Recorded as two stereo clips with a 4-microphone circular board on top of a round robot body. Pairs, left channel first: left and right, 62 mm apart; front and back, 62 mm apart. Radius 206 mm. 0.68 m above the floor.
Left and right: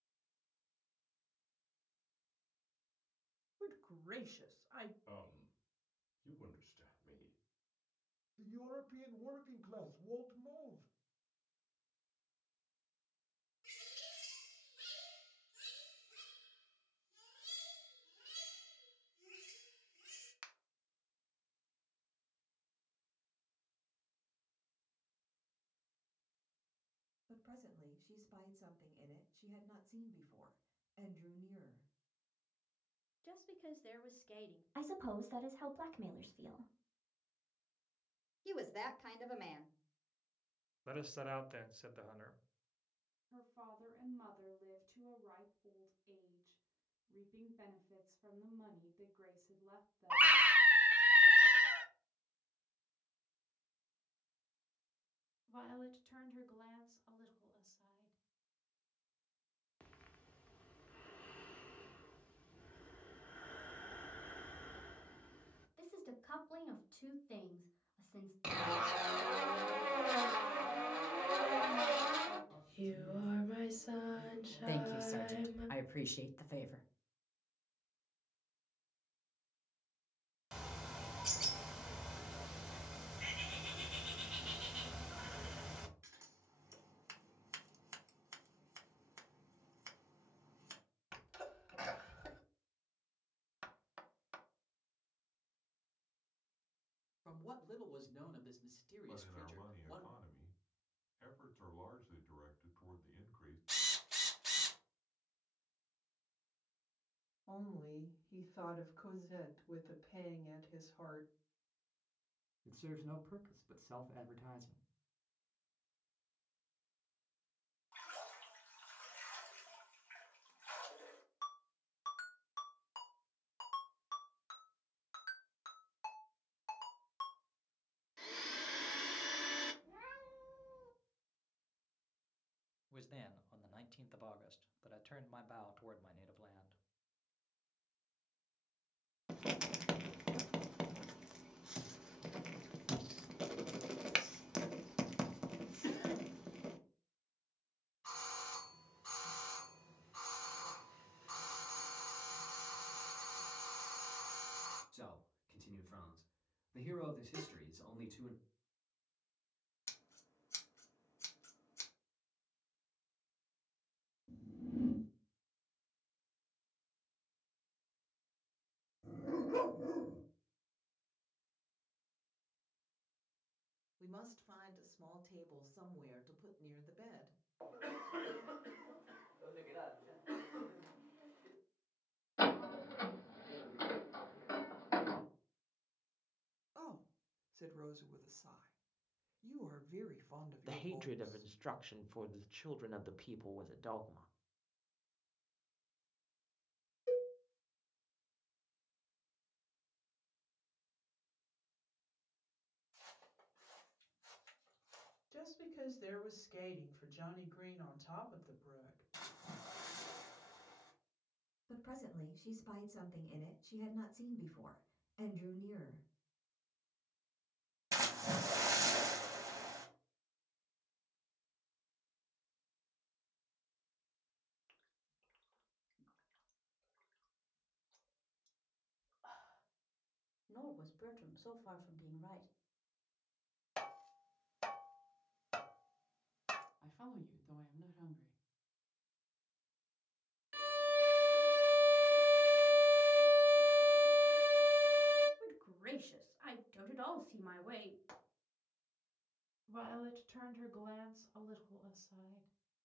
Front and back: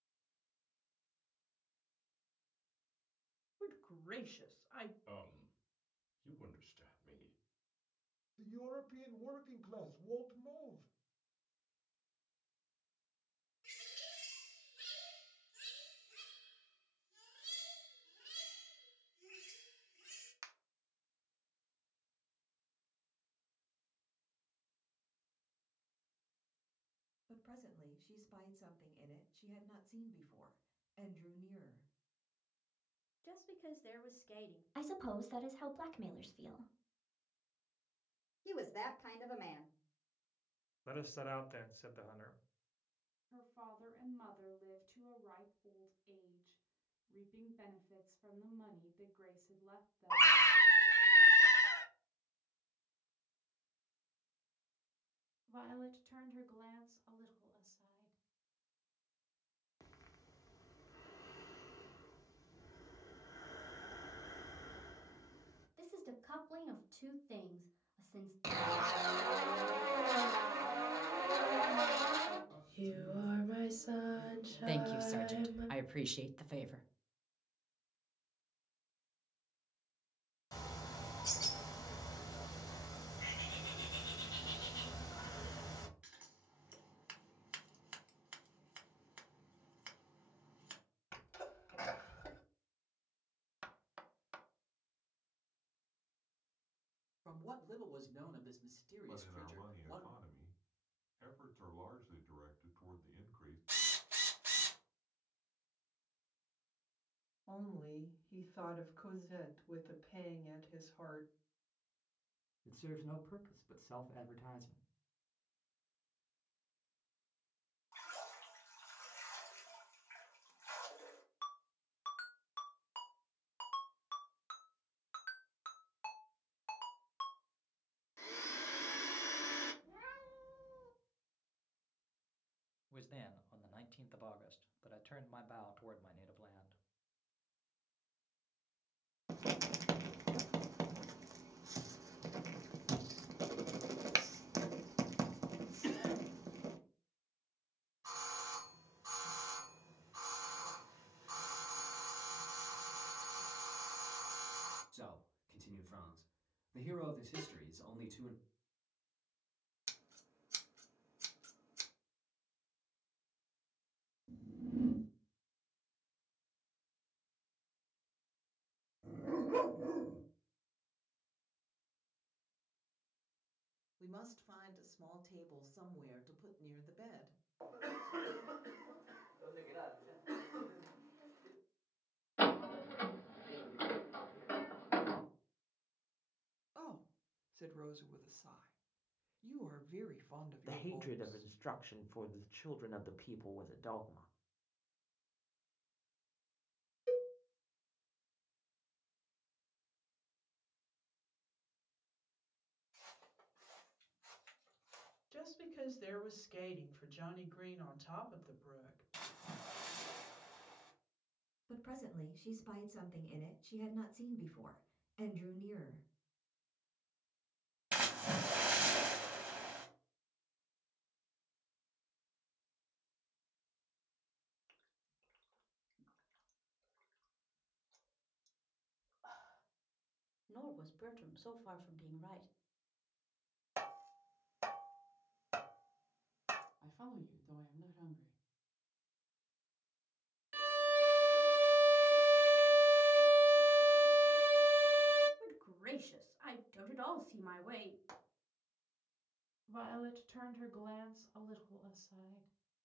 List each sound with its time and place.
3.6 s a woman speaking: 75° right, 0.6 m
5.1 s a man speaking: 80° left, 1.5 m
8.4 s a man speaking: 80° right, 1.0 m
13.6 s a bird: 60° left, 0.7 m
20.4 s a finger snap: 160° right, 0.6 m
27.3 s a woman speaking: 105° right, 0.9 m
33.2 s a woman speaking: 35° left, 0.8 m
34.8 s a woman speaking: 90° right, 1.0 m
38.5 s a woman speaking: straight ahead, 0.9 m
40.9 s a man speaking: 25° right, 0.6 m
43.3 s a woman speaking: 115° right, 1.0 m
50.1 s a scream: 25° right, 0.9 m
55.5 s a woman speaking: 165° left, 1.1 m
59.8 s breathing: 20° left, 0.6 m
65.8 s a woman speaking: 155° left, 1.6 m
68.4 s a zipper: 165° right, 1.0 m
72.5 s singing: straight behind, 1.0 m
74.7 s a woman speaking: 105° left, 0.7 m
80.5 s a bird: 10° right, 0.8 m
86.0 s scissors: 120° right, 1.1 m
91.1 s a sneeze: 25° right, 1.1 m
93.6 s knocking: 130° right, 0.6 m
97.2 s a man speaking: 170° left, 1.1 m
99.1 s a man speaking: 155° left, 1.7 m
103.7 s a drill: 175° right, 1.1 m
107.5 s a woman speaking: 70° left, 1.1 m
112.7 s a man speaking: 35° right, 1.1 m
117.9 s a splash: 35° left, 0.9 m
121.4 s a ringtone: 60° left, 0.7 m
128.2 s a blender: straight ahead, 1.0 m
129.8 s a cat meowing: 150° right, 0.5 m
132.9 s a man speaking: 30° left, 0.7 m
139.3 s writing: 165° right, 0.5 m
145.8 s a cough: 85° left, 1.6 m
148.0 s a doorbell: 160° left, 1.6 m
154.9 s a man speaking: 155° left, 1.7 m
157.3 s dishes clattering: 120° right, 0.5 m
159.9 s scissors: 135° left, 0.6 m
164.3 s a whoosh: 145° left, 0.7 m
169.0 s a dog barking: 120° left, 1.0 m
174.0 s a woman speaking: 145° right, 0.7 m
177.6 s a cough: 145° right, 1.0 m
182.4 s a door slam: 55° left, 0.8 m
186.8 s a woman speaking: 125° right, 0.6 m
190.7 s a woman speaking: 15° right, 0.6 m
197.1 s a cowbell: 75° left, 1.2 m
202.9 s footsteps: 90° right, 0.6 m; by 205.2 s 65° left, 1.1 m
205.3 s a woman speaking: 80° left, 1.2 m
209.1 s a splash: 85° left, 1.3 m
211.7 s a woman speaking: 80° left, 1.4 m
217.9 s a splash: 115° right, 0.8 m
224.7 s a gasp: 160° right, 1.0 m
230.5 s a woman speaking: 95° left, 1.2 m
233.8 s tapping: 160° left, 0.7 m
236.8 s a woman speaking: 175° left, 1.2 m
240.5 s a violin: 135° right, 0.5 m
245.4 s a woman speaking: 145° right, 1.2 m
248.1 s frying: 165° left, 1.1 m
249.7 s a woman speaking: 125° right, 1.4 m